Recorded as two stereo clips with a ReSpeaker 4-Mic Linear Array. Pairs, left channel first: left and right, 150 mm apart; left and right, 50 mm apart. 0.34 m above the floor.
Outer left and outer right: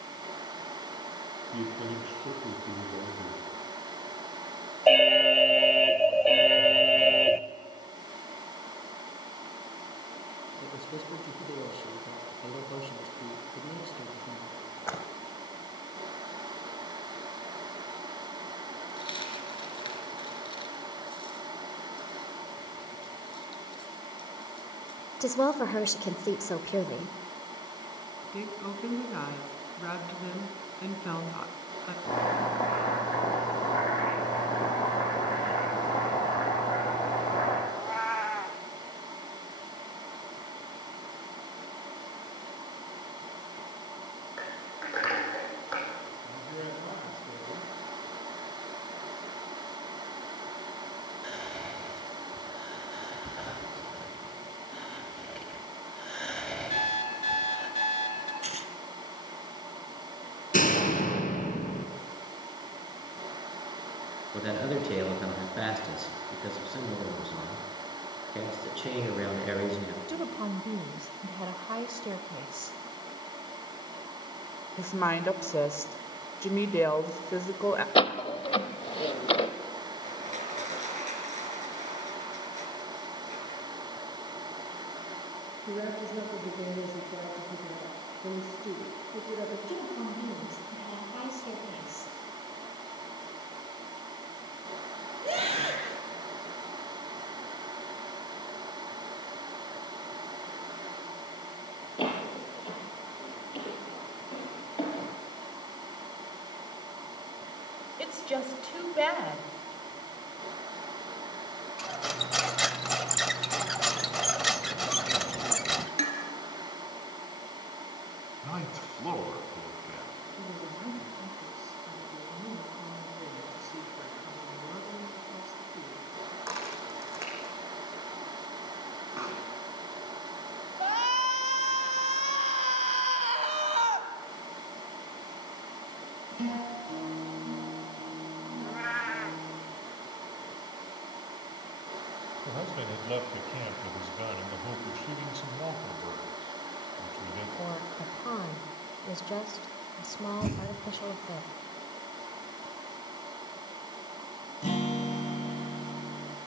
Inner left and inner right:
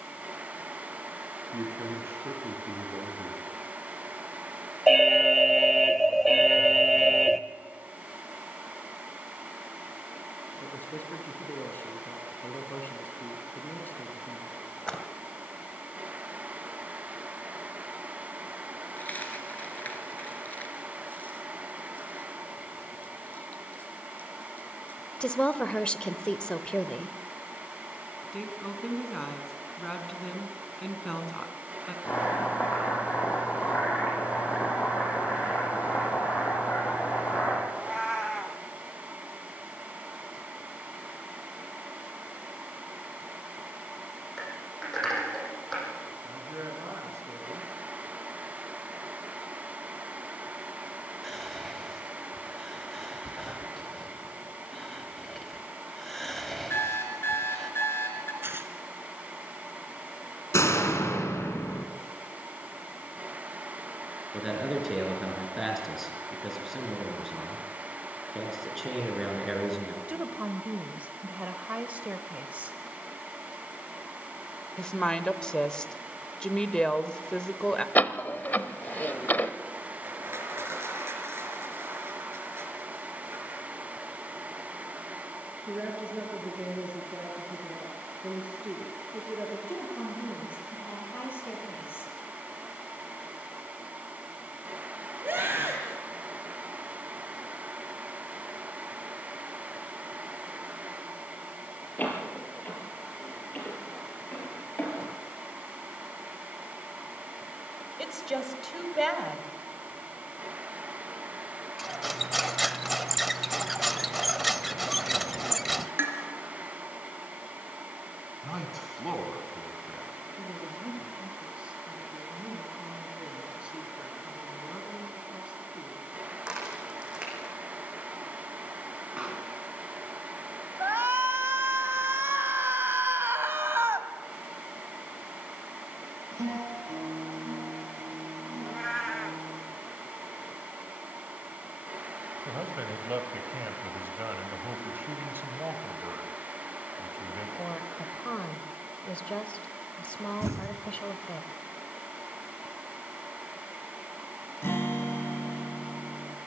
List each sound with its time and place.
1.5 s a man speaking: 55° right (ahead or behind), 4 m
4.9 s an alarm: 5° left (ahead or behind), 0.6 m
10.6 s a man speaking: 40° left (ahead or behind), 3 m
14.8 s a splash: 20° left (ahead or behind), 2 m
19.0 s a dropped coin: 35° left (ahead or behind), 2.5 m
25.2 s a woman speaking: 20° left (ahead or behind), 0.8 m
28.3 s a woman speaking: 15° left (ahead or behind), 2.5 m
32.0 s chopping: 45° left (ahead or behind), 8.5 m
37.7 s a cat meowing: 5° left (ahead or behind), 3 m
44.4 s typing on a keyboard: 10° left (ahead or behind), 7.5 m
46.2 s a man speaking: 70° right (ahead or behind), 5 m
51.2 s whispering: 5° left (ahead or behind), 2 m
56.7 s an alarm clock: 50° left (ahead or behind), 3 m
58.4 s tearing paper: 50° right (ahead or behind), 1.4 m
60.5 s a door slam: 70° left (ahead or behind), 2.5 m
64.3 s a man speaking: 5° right (ahead or behind), 5 m
70.1 s a woman speaking: 35° right (ahead or behind), 1.1 m
74.8 s a woman speaking: 15° left (ahead or behind), 1.0 m
78.0 s a door slam: 40° left (ahead or behind), 0.9 m
80.0 s crushing: 55° right (ahead or behind), 4.5 m
85.7 s a woman speaking: 25° right (ahead or behind), 7 m
89.7 s a woman speaking: 45° left (ahead or behind), 7.5 m
95.2 s a scream: 40° right (ahead or behind), 2.5 m
102.0 s a door slam: 35° left (ahead or behind), 5 m
108.0 s a woman speaking: 5° right (ahead or behind), 2.5 m
111.8 s cutlery clinking: centre (ahead or behind), 0.7 m
116.0 s dishes clattering: 50° right (ahead or behind), 3.5 m
118.4 s a man speaking: centre (ahead or behind), 3 m
120.4 s a woman speaking: 20° right (ahead or behind), 5 m
126.5 s a crack: 20° right (ahead or behind), 5.5 m
129.2 s a pop: 20° right (ahead or behind), 4 m
130.8 s a shout: 50° right (ahead or behind), 1.9 m
136.3 s a guitar: 75° right (ahead or behind), 6.5 m
138.6 s a cat meowing: 5° left (ahead or behind), 1.7 m
142.4 s a man speaking: 45° right (ahead or behind), 2 m
147.6 s a woman speaking: 30° left (ahead or behind), 1.2 m
150.4 s an explosion: 75° right (ahead or behind), 0.9 m
154.6 s a guitar: 50° left (ahead or behind), 1.4 m